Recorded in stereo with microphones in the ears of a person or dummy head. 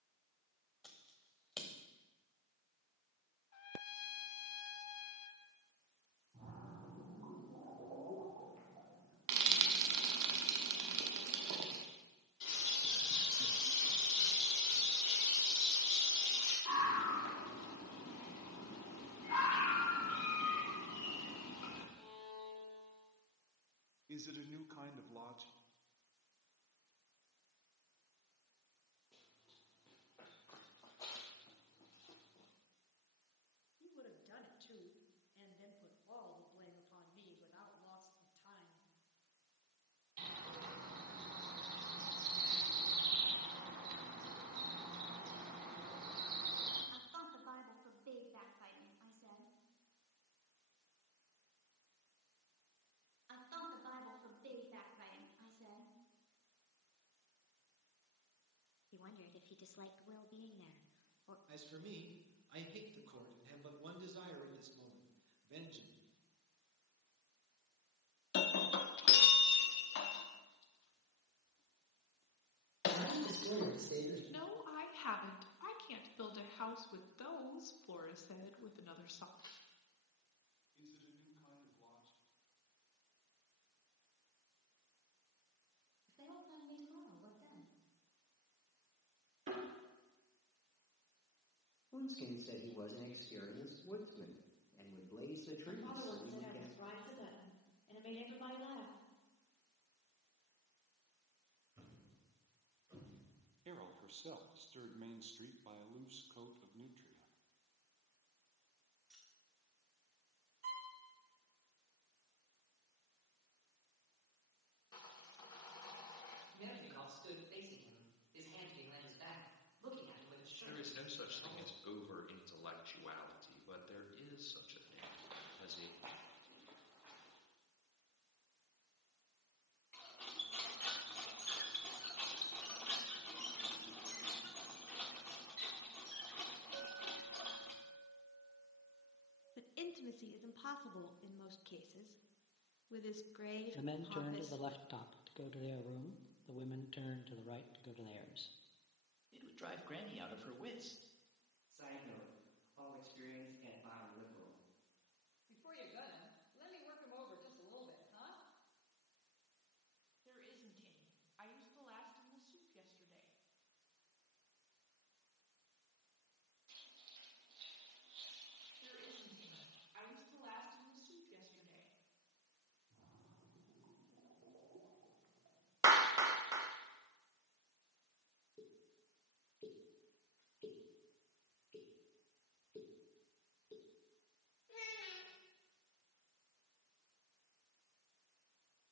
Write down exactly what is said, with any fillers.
Is it a new kind of lodge? You would have done it too, and then put all the blame upon me without loss of time. I thought the Bible forbade backbiting, I said. I thought the Bible forbade backbiting, I said. He wondered if he disliked Will being there, or... As for me, I hate the court and have but one desire at this moment, vengeance. No, I haven't. I can't build a house with those, Flora said with another sob. Is it a new kind of lodge? If they all find me tomorrow, what then? Moonskin said he was an experienced woodsman and would blaze the trees. My father once said I was right for that, and it made everybody laugh. Carol herself stirred Main Street by a loose coat of nutria. Merenikov stood facing him, his hand behind his back, looking at him with his shirt. There is no such thing as over-intellectuality, but there is such a thing as a... But intimacy is impossible in most cases. With his grave, the men turned to the left top to go to their room. The women turned to the right to go to theirs. It would drive Granny out of her wits. Side note, all experience and bottom liberal. Before you gun him, let me work him over just a little bit, huh? There isn't any. I used the last in the soup yesterday. There isn't any. I used the last in the soup yesterday.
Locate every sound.
0.8 s scissors: centre (ahead or behind), 1.1 m
3.5 s a trumpet: 75° left (ahead or behind), 0.6 m
6.3 s a splash: 40° right (ahead or behind), 3 m
9.3 s frying: 60° right (ahead or behind), 0.9 m
12.4 s a bird: 40° left (ahead or behind), 4 m
16.6 s a scream: 65° left (ahead or behind), 3.5 m
22.0 s a violin: 5° left (ahead or behind), 1.2 m
24.1 s a man speaking: 20° right (ahead or behind), 0.9 m
29.1 s running footsteps: centre (ahead or behind), 3 m; by 32.5 s 35° left (ahead or behind), 2.5 m
33.8 s a woman speaking: 55° left (ahead or behind), 1.6 m
40.2 s a bird: 50° right (ahead or behind), 2 m
46.9 s a woman speaking: 75° right (ahead or behind), 1.3 m
53.3 s a woman speaking: 55° right (ahead or behind), 1.9 m
58.9 s a woman speaking: 65° left (ahead or behind), 0.8 m
61.5 s a man speaking: 60° right (ahead or behind), 1.2 m
68.3 s breaking glass: 50° left (ahead or behind), 0.8 m
72.9 s a man speaking: 55° right (ahead or behind), 5 m
74.3 s a woman speaking: 75° left (ahead or behind), 0.8 m
79.4 s a crack: 25° left (ahead or behind), 1.2 m
80.8 s a man speaking: 25° left (ahead or behind), 3 m
86.1 s a woman speaking: 25° right (ahead or behind), 1.5 m
89.5 s a thud: 30° right (ahead or behind), 4 m
91.9 s a man speaking: 20° left (ahead or behind), 1.6 m
95.7 s a woman speaking: 40° left (ahead or behind), 2.5 m
101.8 s a thud: 10° right (ahead or behind), 1.8 m
103.7 s a man speaking: 25° right (ahead or behind), 0.6 m
109.1 s keys jangling: centre (ahead or behind), 1.8 m
110.6 s a violin: 35° right (ahead or behind), 0.9 m
114.9 s sawing: 30° left (ahead or behind), 1.4 m
116.5 s a man speaking: 70° right (ahead or behind), 5 m
120.7 s a man speaking: 60° left (ahead or behind), 1.7 m
124.9 s running footsteps: 35° right (ahead or behind), 1.4 m; by 127.4 s 10° right (ahead or behind), 4 m
129.9 s cutlery clinking: 5° left (ahead or behind), 1.2 m
136.7 s a clink: 90° right, 0.8 m
139.6 s a woman speaking: 50° left (ahead or behind), 0.6 m
143.7 s a man speaking: 25° left (ahead or behind), 0.5 m
149.3 s a man speaking: 5° left (ahead or behind), 1.4 m
151.7 s a man speaking: 55° right (ahead or behind), 4 m
155.5 s a woman speaking: 50° left (ahead or behind), 2.0 m
160.2 s a woman speaking: centre (ahead or behind), 2 m
166.7 s footsteps: 50° right (ahead or behind), 3.5 m; by 169.8 s 35° right (ahead or behind), 2.5 m
168.8 s a woman speaking: 55° right (ahead or behind), 4.5 m
172.9 s a splash: 65° right (ahead or behind), 1.4 m
175.8 s a clap: 10° right (ahead or behind), 0.7 m
178.6 s a pop: 5° left (ahead or behind), 2 m
184.7 s a child speaking: 55° left (ahead or behind), 2.5 m